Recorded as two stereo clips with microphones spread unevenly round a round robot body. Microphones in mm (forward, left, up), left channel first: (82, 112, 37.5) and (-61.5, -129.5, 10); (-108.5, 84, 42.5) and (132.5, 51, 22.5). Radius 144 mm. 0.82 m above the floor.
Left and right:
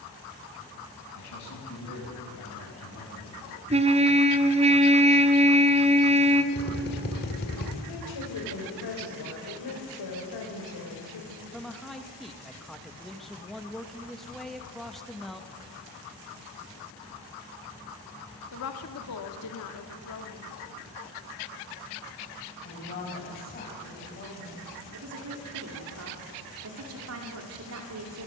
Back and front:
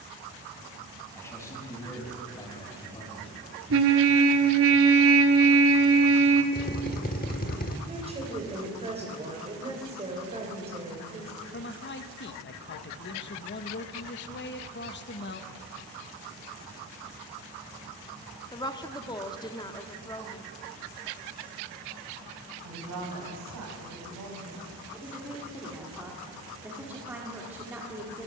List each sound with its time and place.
1.1 s a man speaking: 90° left, 6 m; by 3.5 s 105° left, 6 m
3.7 s a trumpet: 50° right, 1.3 m
6.5 s a drill: 115° left, 1.8 m
7.9 s a woman speaking: 55° left, 3.5 m
11.5 s a man speaking: 155° left, 1.1 m
18.5 s a woman speaking: 100° left, 1.6 m
22.6 s a woman speaking: straight ahead, 6 m
24.9 s a woman speaking: 90° right, 2.5 m